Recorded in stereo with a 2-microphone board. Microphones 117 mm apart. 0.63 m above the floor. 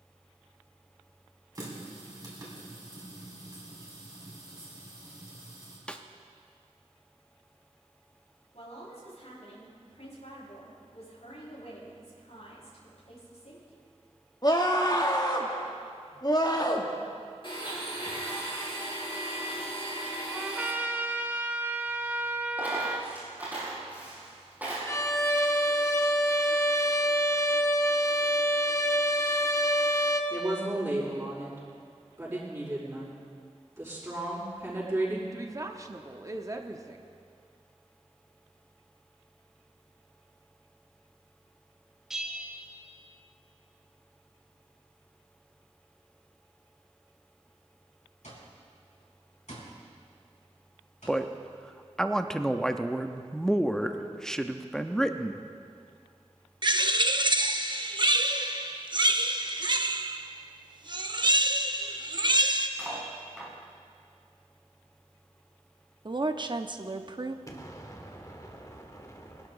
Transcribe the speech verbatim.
While all this was happening, Prince Radivor was hurrying away with his prize to a place of safety. Ah! Ah! It was a label on it, but it needed none. The strong, penetrating... To be fashionable is everything. But I want to know why the word more should have been written. The Lord Chancellor proved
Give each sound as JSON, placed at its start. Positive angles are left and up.
{"t": 1.6, "sound": "a running tap", "side_deg": -30, "distance_m": 3.0}
{"t": 5.9, "sound": "a snare drum", "side_deg": 10, "distance_m": 0.6}
{"t": 8.5, "sound": "a woman speaking", "side_deg": 70, "distance_m": 5.0}
{"t": 14.4, "sound": "a scream", "side_deg": 35, "distance_m": 0.9}
{"t": 17.4, "sound": "a blender", "side_deg": 45, "distance_m": 6.0}
{"t": 20.3, "sound": "a trumpet", "side_deg": -15, "distance_m": 0.6}
{"t": 22.6, "sound": "a dropped coin", "side_deg": -15, "distance_m": 5.5}
{"t": 24.9, "sound": "a violin", "side_deg": 25, "distance_m": 0.9}
{"t": 30.3, "sound": "a woman speaking", "side_deg": -25, "distance_m": 5.5}
{"t": 35.3, "sound": "a woman speaking", "side_deg": -30, "distance_m": 0.9}
{"t": 42.1, "sound": "a bell", "side_deg": -5, "distance_m": 1.2}
{"t": 48.2, "sound": "an alarm clock", "side_deg": 80, "distance_m": 4.0}
{"t": 51.1, "sound": "a man speaking", "side_deg": 5, "distance_m": 0.5}
{"t": 56.6, "sound": "a bird", "side_deg": -40, "distance_m": 0.5}
{"t": 62.8, "sound": "cutlery clinking", "side_deg": -5, "distance_m": 3.0}
{"t": 66.0, "sound": "a woman speaking", "side_deg": -40, "distance_m": 0.6}
{"t": 67.5, "sound": "an explosion", "side_deg": 30, "distance_m": 1.1}